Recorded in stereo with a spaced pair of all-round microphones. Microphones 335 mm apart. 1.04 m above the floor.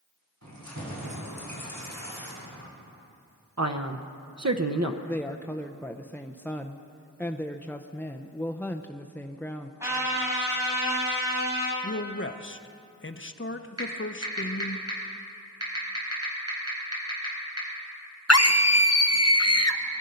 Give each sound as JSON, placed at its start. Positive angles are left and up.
{"t": 0.4, "sound": "keys jangling", "side_deg": -60, "distance_m": 5.0}
{"t": 3.6, "sound": "a man speaking", "side_deg": -50, "distance_m": 0.7}
{"t": 5.0, "sound": "a woman speaking", "side_deg": 5, "distance_m": 0.5}
{"t": 9.8, "sound": "a trumpet", "side_deg": -10, "distance_m": 5.0}
{"t": 11.8, "sound": "a man speaking", "side_deg": 35, "distance_m": 0.7}
{"t": 13.8, "sound": "typing on a keyboard", "side_deg": -45, "distance_m": 6.0}
{"t": 18.3, "sound": "a scream", "side_deg": 45, "distance_m": 1.0}